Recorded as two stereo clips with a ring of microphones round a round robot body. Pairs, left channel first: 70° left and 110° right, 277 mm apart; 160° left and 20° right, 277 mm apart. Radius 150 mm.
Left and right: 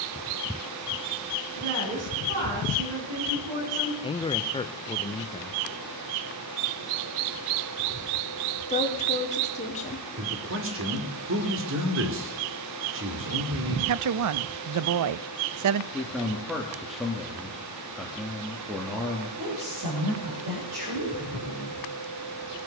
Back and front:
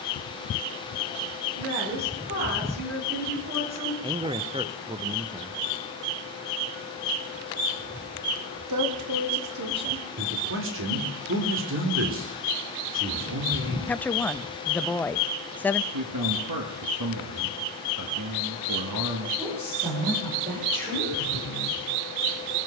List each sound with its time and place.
1.6 s a woman speaking: 80° right, 9.5 m
4.0 s a man speaking: 25° left, 0.6 m
8.7 s a woman speaking: straight ahead, 2.5 m
10.2 s a man speaking: 70° right, 2.5 m
13.9 s a woman speaking: 120° right, 0.6 m
15.9 s a man speaking: 25° right, 2 m
19.4 s a woman speaking: 80° right, 5.5 m